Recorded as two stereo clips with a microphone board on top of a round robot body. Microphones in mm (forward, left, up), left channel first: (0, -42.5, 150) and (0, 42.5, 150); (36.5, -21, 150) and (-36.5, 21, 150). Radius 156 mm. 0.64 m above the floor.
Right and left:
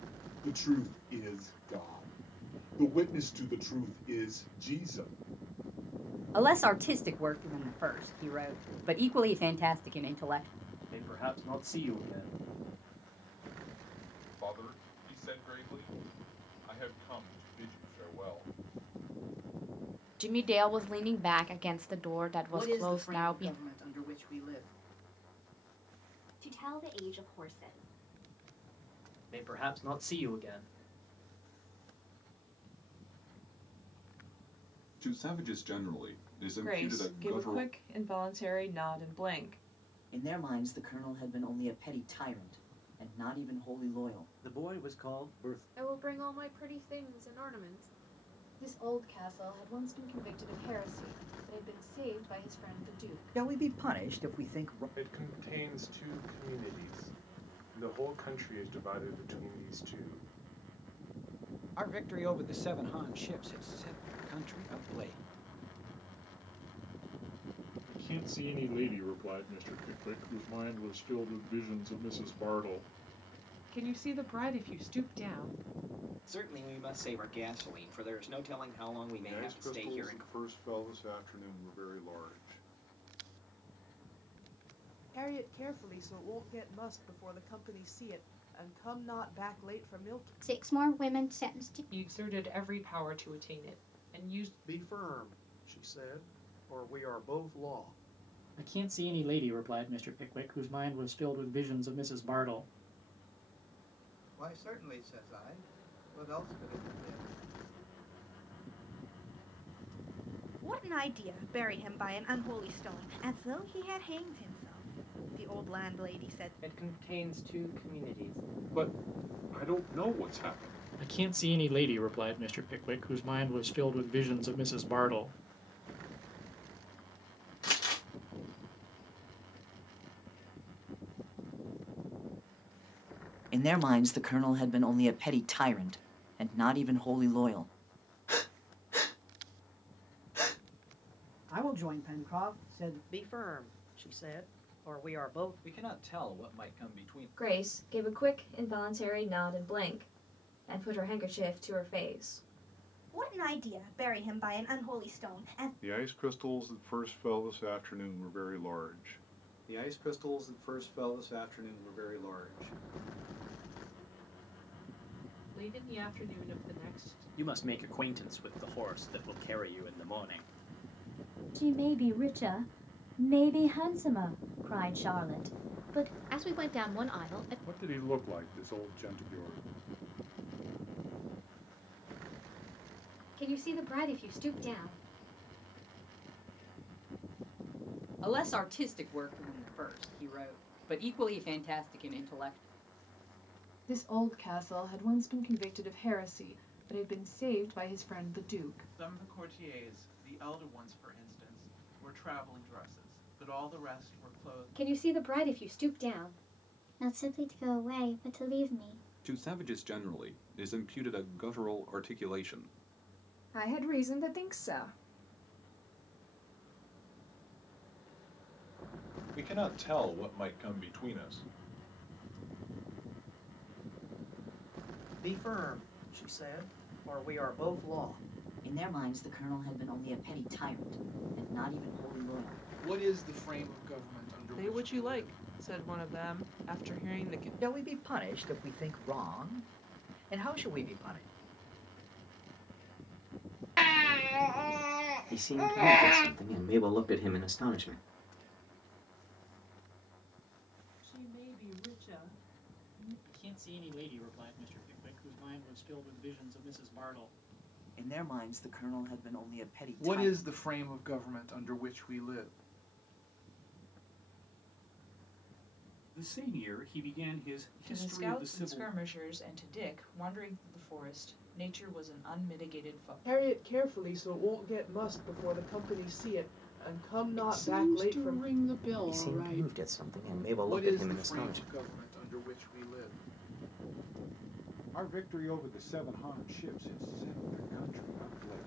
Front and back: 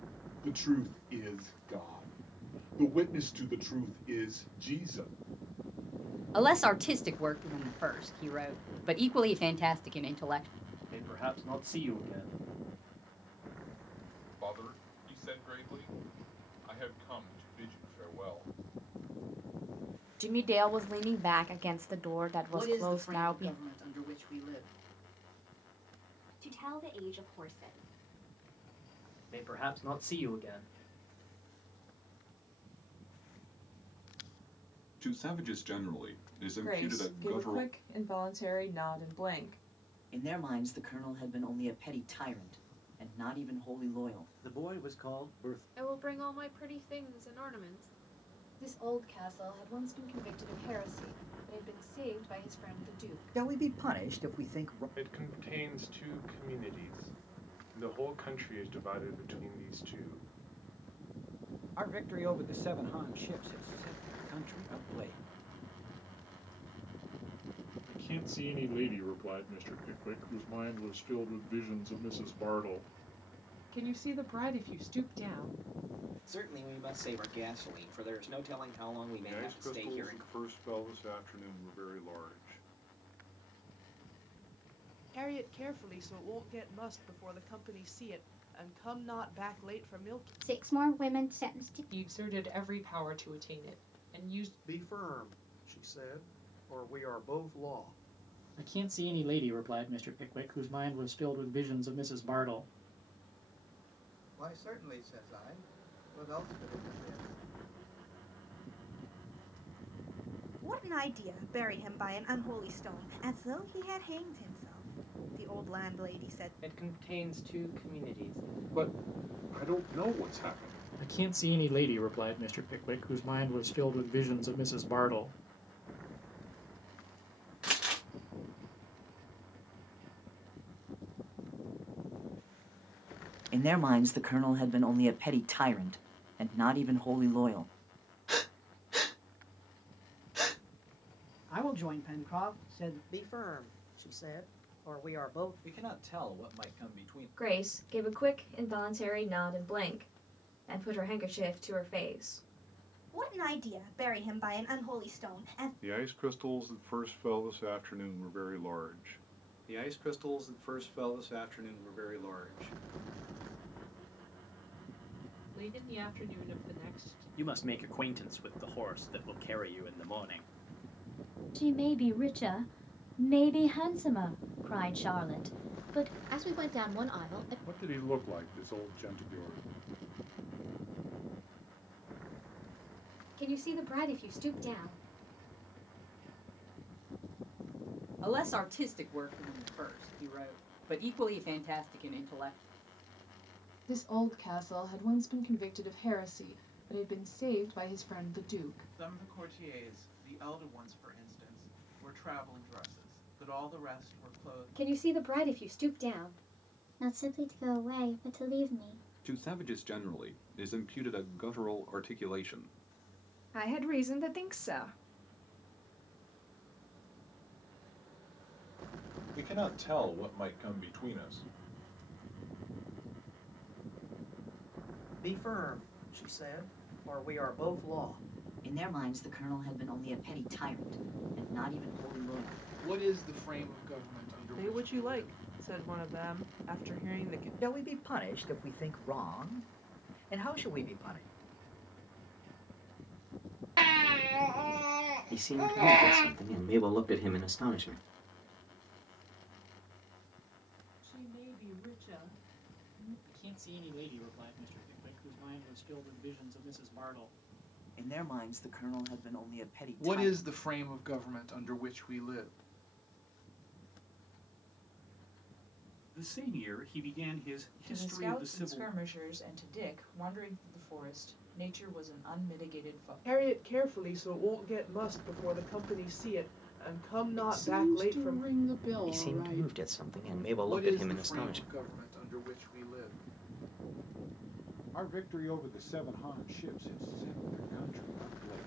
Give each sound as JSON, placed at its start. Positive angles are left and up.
{"t": 0.4, "sound": "a man speaking", "azimuth_deg": -135, "distance_m": 1.5}
{"t": 6.3, "sound": "a woman speaking", "azimuth_deg": 75, "distance_m": 0.6}
{"t": 10.9, "sound": "a man speaking", "azimuth_deg": -140, "distance_m": 1.3}
{"t": 14.4, "sound": "a man speaking", "azimuth_deg": -130, "distance_m": 2.0}
{"t": 20.2, "sound": "a woman speaking", "azimuth_deg": 155, "distance_m": 0.6}
{"t": 22.5, "sound": "a man speaking", "azimuth_deg": -150, "distance_m": 1.5}
{"t": 26.4, "sound": "a woman speaking", "azimuth_deg": -150, "distance_m": 1.7}
{"t": 29.3, "sound": "a man speaking", "azimuth_deg": -10, "distance_m": 1.1}
{"t": 35.0, "sound": "a man speaking", "azimuth_deg": -110, "distance_m": 1.4}
{"t": 36.6, "sound": "a woman speaking", "azimuth_deg": -15, "distance_m": 1.2}
{"t": 40.1, "sound": "a man speaking", "azimuth_deg": -120, "distance_m": 1.7}
{"t": 44.4, "sound": "a man speaking", "azimuth_deg": -60, "distance_m": 0.7}
{"t": 45.8, "sound": "a woman speaking", "azimuth_deg": 70, "distance_m": 0.9}
{"t": 48.6, "sound": "a woman speaking", "azimuth_deg": -125, "distance_m": 1.9}
{"t": 53.4, "sound": "a man speaking", "azimuth_deg": 135, "distance_m": 0.6}
{"t": 55.0, "sound": "a man speaking", "azimuth_deg": 95, "distance_m": 1.0}
{"t": 61.8, "sound": "a man speaking", "azimuth_deg": 175, "distance_m": 0.6}
{"t": 67.9, "sound": "a man speaking", "azimuth_deg": -95, "distance_m": 1.1}
{"t": 73.7, "sound": "a woman speaking", "azimuth_deg": 160, "distance_m": 0.7}
{"t": 76.3, "sound": "a man speaking", "azimuth_deg": -175, "distance_m": 1.7}
{"t": 79.2, "sound": "a man speaking", "azimuth_deg": -85, "distance_m": 0.8}
{"t": 85.1, "sound": "a woman speaking", "azimuth_deg": -125, "distance_m": 0.7}
{"t": 90.4, "sound": "a woman speaking", "azimuth_deg": -160, "distance_m": 1.0}
{"t": 91.9, "sound": "a woman speaking", "azimuth_deg": 150, "distance_m": 1.0}
{"t": 94.7, "sound": "a man speaking", "azimuth_deg": -65, "distance_m": 0.8}
{"t": 98.6, "sound": "a man speaking", "azimuth_deg": 130, "distance_m": 0.7}
{"t": 104.4, "sound": "a man speaking", "azimuth_deg": -165, "distance_m": 2.0}
{"t": 110.6, "sound": "a woman speaking", "azimuth_deg": 155, "distance_m": 0.6}
{"t": 116.6, "sound": "a man speaking", "azimuth_deg": -95, "distance_m": 1.1}
{"t": 118.8, "sound": "a man speaking", "azimuth_deg": -170, "distance_m": 1.7}
{"t": 121.0, "sound": "a man speaking", "azimuth_deg": -10, "distance_m": 0.7}
{"t": 127.6, "sound": "crumpling", "azimuth_deg": -130, "distance_m": 0.9}
{"t": 133.5, "sound": "a man speaking", "azimuth_deg": 170, "distance_m": 0.5}
{"t": 138.3, "sound": "breathing", "azimuth_deg": -120, "distance_m": 1.0}
{"t": 141.5, "sound": "a man speaking", "azimuth_deg": 45, "distance_m": 0.8}
{"t": 143.1, "sound": "a man speaking", "azimuth_deg": -20, "distance_m": 0.6}
{"t": 145.6, "sound": "a man speaking", "azimuth_deg": -160, "distance_m": 1.3}
{"t": 147.4, "sound": "a woman speaking", "azimuth_deg": -125, "distance_m": 1.3}
{"t": 153.1, "sound": "a woman speaking", "azimuth_deg": 130, "distance_m": 1.2}
{"t": 155.8, "sound": "a man speaking", "azimuth_deg": -150, "distance_m": 0.6}
{"t": 159.7, "sound": "a man speaking", "azimuth_deg": -125, "distance_m": 1.1}
{"t": 165.5, "sound": "a woman speaking", "azimuth_deg": -150, "distance_m": 1.8}
{"t": 167.4, "sound": "a man speaking", "azimuth_deg": -70, "distance_m": 0.6}
{"t": 171.6, "sound": "a woman speaking", "azimuth_deg": 45, "distance_m": 0.8}
{"t": 176.3, "sound": "a woman speaking", "azimuth_deg": 165, "distance_m": 0.7}
{"t": 177.7, "sound": "a man speaking", "azimuth_deg": -60, "distance_m": 0.6}
{"t": 183.4, "sound": "a woman speaking", "azimuth_deg": -160, "distance_m": 1.6}
{"t": 188.2, "sound": "a woman speaking", "azimuth_deg": -165, "distance_m": 1.0}
{"t": 193.9, "sound": "a woman speaking", "azimuth_deg": -35, "distance_m": 1.1}
{"t": 199.0, "sound": "a woman speaking", "azimuth_deg": -165, "distance_m": 2.0}
{"t": 204.8, "sound": "a woman speaking", "azimuth_deg": -165, "distance_m": 1.7}
{"t": 207.0, "sound": "a woman speaking", "azimuth_deg": -170, "distance_m": 1.7}
{"t": 209.2, "sound": "a man speaking", "azimuth_deg": 20, "distance_m": 0.5}
{"t": 213.5, "sound": "a woman speaking", "azimuth_deg": -110, "distance_m": 0.7}
{"t": 219.3, "sound": "a man speaking", "azimuth_deg": 175, "distance_m": 1.4}
{"t": 225.2, "sound": "a man speaking", "azimuth_deg": -65, "distance_m": 1.2}
{"t": 228.6, "sound": "a man speaking", "azimuth_deg": -115, "distance_m": 1.9}
{"t": 232.8, "sound": "a man speaking", "azimuth_deg": -160, "distance_m": 1.3}
{"t": 234.6, "sound": "a woman speaking", "azimuth_deg": -175, "distance_m": 0.6}
{"t": 237.6, "sound": "a man speaking", "azimuth_deg": 25, "distance_m": 0.7}
{"t": 243.8, "sound": "a baby crying", "azimuth_deg": 180, "distance_m": 0.6}
{"t": 245.3, "sound": "a man speaking", "azimuth_deg": -110, "distance_m": 1.7}
{"t": 251.0, "sound": "a woman speaking", "azimuth_deg": -150, "distance_m": 1.5}
{"t": 253.2, "sound": "a man speaking", "azimuth_deg": -175, "distance_m": 1.6}
{"t": 258.0, "sound": "a man speaking", "azimuth_deg": -60, "distance_m": 0.7}
{"t": 260.0, "sound": "a man speaking", "azimuth_deg": -95, "distance_m": 0.8}
{"t": 266.1, "sound": "a man speaking", "azimuth_deg": -110, "distance_m": 1.6}
{"t": 267.9, "sound": "a woman speaking", "azimuth_deg": -175, "distance_m": 1.6}
{"t": 273.2, "sound": "a woman speaking", "azimuth_deg": -105, "distance_m": 1.1}
{"t": 277.4, "sound": "a woman speaking", "azimuth_deg": -170, "distance_m": 1.8}
{"t": 279.1, "sound": "a man speaking", "azimuth_deg": 75, "distance_m": 0.7}
{"t": 280.6, "sound": "a man speaking", "azimuth_deg": -150, "distance_m": 1.6}
{"t": 284.9, "sound": "a man speaking", "azimuth_deg": -60, "distance_m": 0.7}